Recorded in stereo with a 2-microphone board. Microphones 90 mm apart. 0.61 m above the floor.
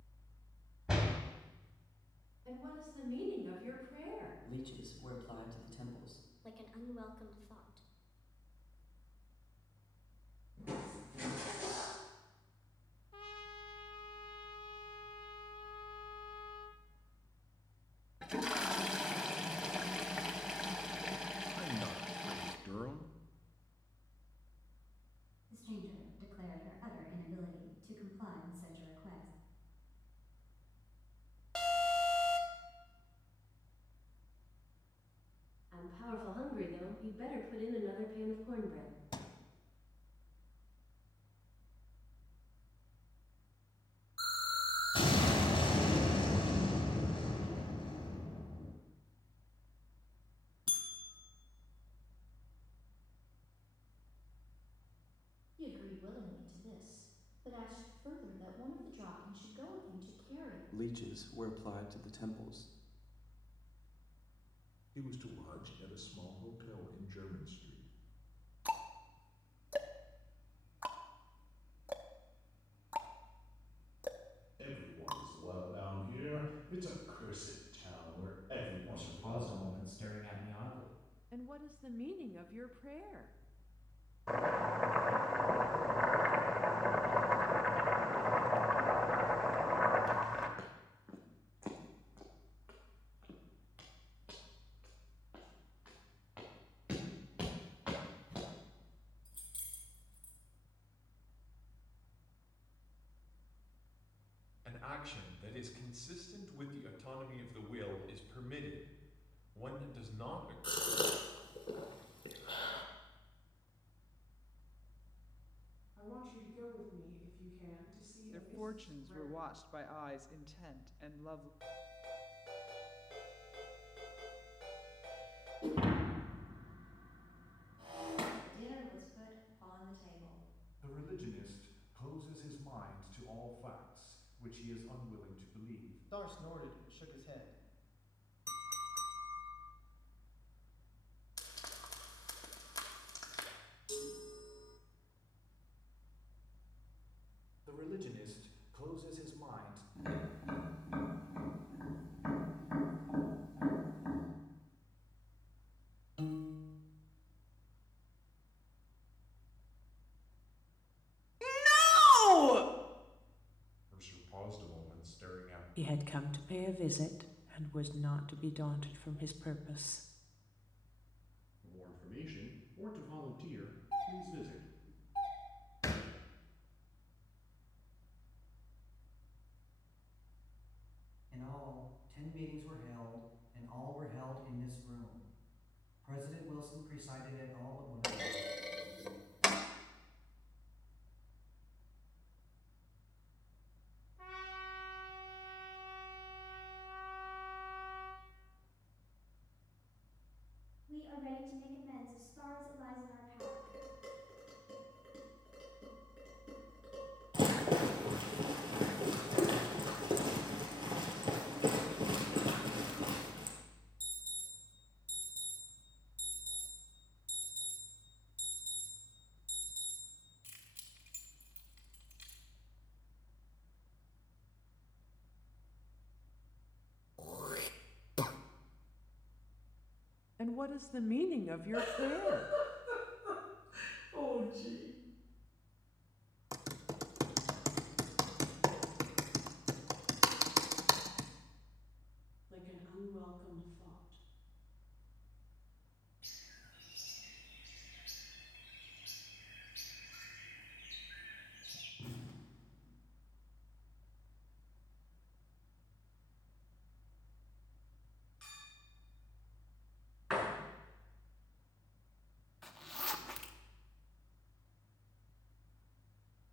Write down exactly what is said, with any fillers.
And what is the meaning of your prayer? Leeches were applied to the temples. Like an unwelcomed thought. I'm not a crazed girl. The stranger declared her utter inability to comply with such a request. I'm powerful hungry, though. You better put in another pan of cornbread. He agreed willingly to this, but asked further that one of the Draken should go with him to carry. Leeches were applied to the temples. He was to lodge at a small hotel in German Street. Everyone's well down here. It's a cursed town where everyone... She paused a moment, staring at me oddly. And what is the meaning of your prayer? An action that is consistent with the autonomy of the will is permitted. One that does not agree. I want you to go with me, if you can, to see... Their fortunes were watched by eyes intent and lovely. Dinner was put on the table. The religionist closes his mind to all facts, which he is unwilling to believe. Dar snorted and shook his head. The religionist closes his mind. He had come to pay a visit and was not to be daunted from his purpose. For more information or to volunteer, please visit. In all, ten meetings were held, and all were held in this room. President Wilson presided at all but one of them. We are ready to make amends as far as it lies in our power. And what is the meaning of your prayer? Oh, gee. Like an unwelcome thought.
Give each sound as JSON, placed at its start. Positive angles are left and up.
{"t": 0.9, "sound": "a door slam", "side_deg": -5, "distance_m": 3.0}
{"t": 2.5, "sound": "a woman speaking", "side_deg": -50, "distance_m": 6.5}
{"t": 4.4, "sound": "a man speaking", "side_deg": 60, "distance_m": 4.0}
{"t": 6.4, "sound": "a woman speaking", "side_deg": 5, "distance_m": 2.5}
{"t": 10.6, "sound": "crushing", "side_deg": -20, "distance_m": 8.0}
{"t": 13.1, "sound": "a trumpet", "side_deg": 80, "distance_m": 0.8}
{"t": 18.2, "sound": "a toilet flushing", "side_deg": -10, "distance_m": 0.9}
{"t": 21.6, "sound": "a man speaking", "side_deg": 15, "distance_m": 0.7}
{"t": 25.5, "sound": "a woman speaking", "side_deg": -35, "distance_m": 6.0}
{"t": 31.6, "sound": "an alarm", "side_deg": 5, "distance_m": 1.3}
{"t": 35.7, "sound": "a woman speaking", "side_deg": -10, "distance_m": 7.5}
{"t": 39.1, "sound": "a thud", "side_deg": 60, "distance_m": 0.9}
{"t": 44.2, "sound": "an explosion", "side_deg": 80, "distance_m": 3.0}
{"t": 50.7, "sound": "a bell", "side_deg": -70, "distance_m": 1.4}
{"t": 55.6, "sound": "a woman speaking", "side_deg": -65, "distance_m": 2.5}
{"t": 60.7, "sound": "a man speaking", "side_deg": 45, "distance_m": 1.4}
{"t": 65.0, "sound": "a man speaking", "side_deg": 45, "distance_m": 2.5}
{"t": 68.7, "sound": "ticking", "side_deg": -20, "distance_m": 0.9}
{"t": 74.6, "sound": "a man speaking", "side_deg": -50, "distance_m": 3.5}
{"t": 78.9, "sound": "a man speaking", "side_deg": 15, "distance_m": 6.0}
{"t": 81.3, "sound": "a woman speaking", "side_deg": -15, "distance_m": 0.6}
{"t": 84.3, "sound": "chopping", "side_deg": -5, "distance_m": 1.9}
{"t": 90.6, "sound": "footsteps", "side_deg": -35, "distance_m": 2.0}
{"t": 97.4, "sound": "a whoosh", "side_deg": -15, "distance_m": 1.5}
{"t": 99.2, "sound": "keys jangling", "side_deg": 65, "distance_m": 3.5}
{"t": 104.7, "sound": "a man speaking", "side_deg": -5, "distance_m": 3.0}
{"t": 110.6, "sound": "a gasp", "side_deg": 75, "distance_m": 1.8}
{"t": 116.0, "sound": "a woman speaking", "side_deg": 0, "distance_m": 6.5}
{"t": 118.3, "sound": "a woman speaking", "side_deg": 0, "distance_m": 0.5}
{"t": 121.6, "sound": "a ringtone", "side_deg": -5, "distance_m": 7.0}
{"t": 125.6, "sound": "breaking glass", "side_deg": -75, "distance_m": 2.0}
{"t": 128.4, "sound": "a woman speaking", "side_deg": 20, "distance_m": 5.0}
{"t": 130.8, "sound": "a man speaking", "side_deg": 15, "distance_m": 4.0}
{"t": 136.1, "sound": "a man speaking", "side_deg": 75, "distance_m": 3.0}
{"t": 138.5, "sound": "a clink", "side_deg": -35, "distance_m": 1.3}
{"t": 141.4, "sound": "frying", "side_deg": 45, "distance_m": 1.6}
{"t": 143.9, "sound": "a chime", "side_deg": 65, "distance_m": 1.0}
{"t": 147.7, "sound": "a man speaking", "side_deg": -65, "distance_m": 2.0}
{"t": 149.9, "sound": "tapping", "side_deg": 0, "distance_m": 4.5}
{"t": 156.2, "sound": "a piano", "side_deg": -75, "distance_m": 1.4}
{"t": 161.4, "sound": "a shout", "side_deg": 5, "distance_m": 1.3}
{"t": 163.9, "sound": "a man speaking", "side_deg": -5, "distance_m": 3.5}
{"t": 165.8, "sound": "a woman speaking", "side_deg": 20, "distance_m": 0.8}
{"t": 171.6, "sound": "a man speaking", "side_deg": -5, "distance_m": 6.5}
{"t": 173.9, "sound": "a doorbell", "side_deg": 60, "distance_m": 3.0}
{"t": 175.8, "sound": "a thud", "side_deg": 40, "distance_m": 1.0}
{"t": 181.3, "sound": "a man speaking", "side_deg": -15, "distance_m": 5.5}
{"t": 188.0, "sound": "a clunk", "side_deg": -5, "distance_m": 1.2}
{"t": 194.2, "sound": "a trumpet", "side_deg": -10, "distance_m": 8.5}
{"t": 200.9, "sound": "a woman speaking", "side_deg": -35, "distance_m": 8.5}
{"t": 203.4, "sound": "dishes clattering", "side_deg": -10, "distance_m": 6.5}
{"t": 207.3, "sound": "a rattle", "side_deg": -60, "distance_m": 2.0}
{"t": 214.0, "sound": "an alarm", "side_deg": 20, "distance_m": 4.5}
{"t": 220.4, "sound": "keys jangling", "side_deg": -25, "distance_m": 2.5}
{"t": 227.2, "sound": "throat clearing", "side_deg": 55, "distance_m": 0.5}
{"t": 230.4, "sound": "a woman speaking", "side_deg": 25, "distance_m": 0.7}
{"t": 231.7, "sound": "a giggle", "side_deg": -25, "distance_m": 7.0}
{"t": 236.5, "sound": "typing on a keyboard", "side_deg": -40, "distance_m": 0.6}
{"t": 242.5, "sound": "a woman speaking", "side_deg": -35, "distance_m": 8.5}
{"t": 246.2, "sound": "a bird", "side_deg": 25, "distance_m": 2.5}
{"t": 252.0, "sound": "an explosion", "side_deg": 30, "distance_m": 2.0}
{"t": 258.4, "sound": "a clink", "side_deg": 5, "distance_m": 5.0}
{"t": 260.3, "sound": "a door slam", "side_deg": -5, "distance_m": 5.5}
{"t": 262.6, "sound": "a zipper", "side_deg": 0, "distance_m": 1.0}